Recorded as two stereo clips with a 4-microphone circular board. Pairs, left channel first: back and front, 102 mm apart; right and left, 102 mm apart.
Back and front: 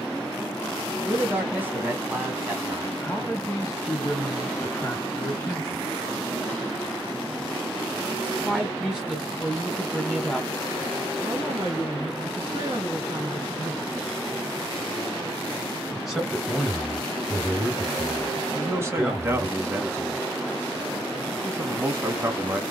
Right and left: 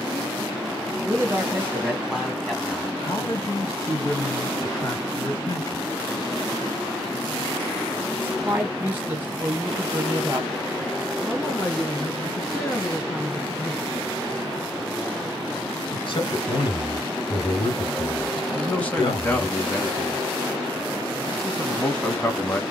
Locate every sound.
1.1 s a man speaking: 60° left, 1.8 m; by 2.9 s 20° right, 1.7 m
3.0 s a man speaking: 110° right, 1.8 m
8.2 s a woman speaking: 75° left, 1.0 m
11.2 s a woman speaking: 25° right, 2.5 m
15.9 s a man speaking: 85° right, 2 m
18.5 s a man speaking: 30° right, 1.1 m